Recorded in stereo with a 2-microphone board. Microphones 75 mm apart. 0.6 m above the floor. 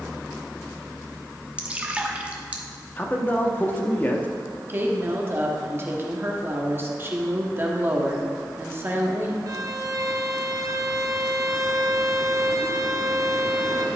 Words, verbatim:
Up and down talk to me again. Kate knelt up and taking her flowers, she moved them lower, and silently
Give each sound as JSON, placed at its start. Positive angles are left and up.
{"t": 1.6, "sound": "dripping", "side_deg": -20, "distance_m": 0.8}
{"t": 3.0, "sound": "a man speaking", "side_deg": 25, "distance_m": 0.6}
{"t": 4.7, "sound": "a woman speaking", "side_deg": -30, "distance_m": 1.0}
{"t": 9.5, "sound": "a violin", "side_deg": -45, "distance_m": 0.7}